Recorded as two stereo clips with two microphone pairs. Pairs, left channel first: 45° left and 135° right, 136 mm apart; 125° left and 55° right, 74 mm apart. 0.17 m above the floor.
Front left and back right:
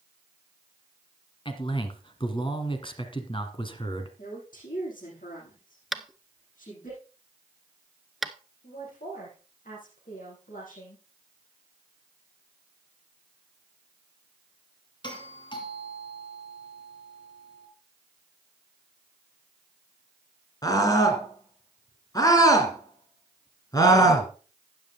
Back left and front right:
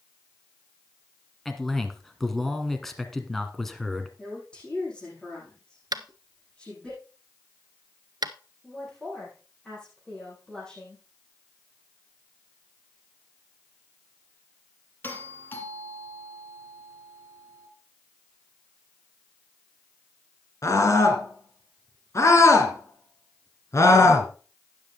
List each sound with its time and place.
1.4 s a man speaking: 40° left, 1.4 m
4.2 s a woman speaking: 50° left, 8 m
5.9 s tapping: 50° right, 0.5 m
8.6 s a woman speaking: 45° left, 7.5 m
15.0 s a doorbell: 80° left, 2 m
20.6 s a scream: 100° left, 2.5 m